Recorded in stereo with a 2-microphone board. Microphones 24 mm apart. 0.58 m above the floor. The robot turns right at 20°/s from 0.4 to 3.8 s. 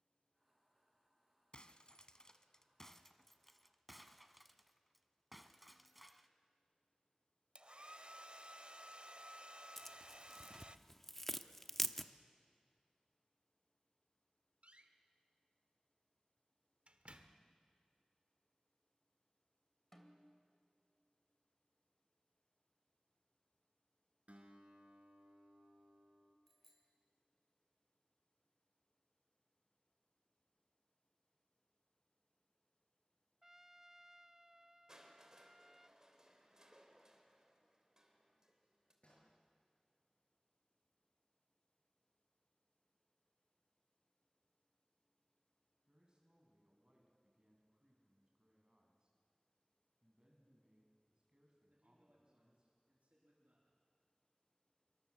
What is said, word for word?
Very slowly a light began to creep in his gray eyes, and then he made a scarcely audible answer. And sit with mother.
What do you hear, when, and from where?
1.5 s breaking glass: 45° left (ahead or behind), 1.1 m; by 6.3 s centre (ahead or behind), 1.1 m
7.5 s a hair dryer: 45° right (ahead or behind), 0.6 m
9.8 s tearing paper: 10° left (ahead or behind), 0.7 m
14.6 s a door slam: 60° right (ahead or behind), 1.4 m
19.9 s a snare drum: 15° left (ahead or behind), 2.5 m
24.3 s a guitar: 70° right (ahead or behind), 3 m
26.5 s a bicycle bell: 10° left (ahead or behind), 4.5 m
33.4 s a trumpet: 15° right (ahead or behind), 0.7 m
34.9 s crushing: 25° right (ahead or behind), 3 m
39.0 s a door slam: 60° left (ahead or behind), 8.5 m
45.9 s a man speaking: 35° right (ahead or behind), 6 m
51.7 s a man speaking: 80° right, 8 m